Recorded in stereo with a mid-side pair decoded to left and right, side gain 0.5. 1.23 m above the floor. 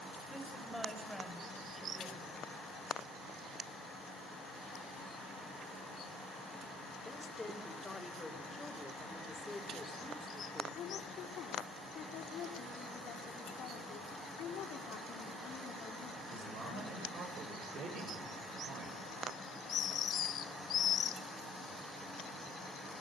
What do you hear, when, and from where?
0.3 s a woman speaking: 5° right, 4.5 m
7.0 s a woman speaking: 15° left, 3.5 m
10.8 s a woman speaking: 65° left, 3 m
16.3 s a man speaking: 60° right, 4.5 m